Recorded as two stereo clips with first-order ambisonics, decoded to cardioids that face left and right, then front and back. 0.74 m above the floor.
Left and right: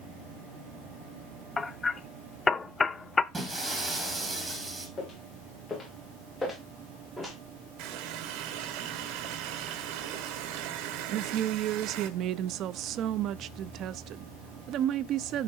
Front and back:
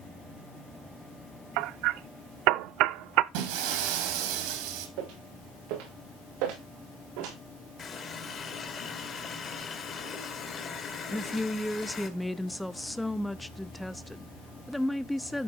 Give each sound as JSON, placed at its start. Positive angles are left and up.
{"t": 1.6, "sound": "hammering", "azimuth_deg": 165, "distance_m": 0.6}
{"t": 3.3, "sound": "breaking glass", "azimuth_deg": -170, "distance_m": 4.0}
{"t": 5.0, "sound": "footsteps", "azimuth_deg": 155, "distance_m": 6.5}
{"t": 7.8, "sound": "a running tap", "azimuth_deg": -65, "distance_m": 2.5}
{"t": 11.1, "sound": "a woman speaking", "azimuth_deg": -85, "distance_m": 0.6}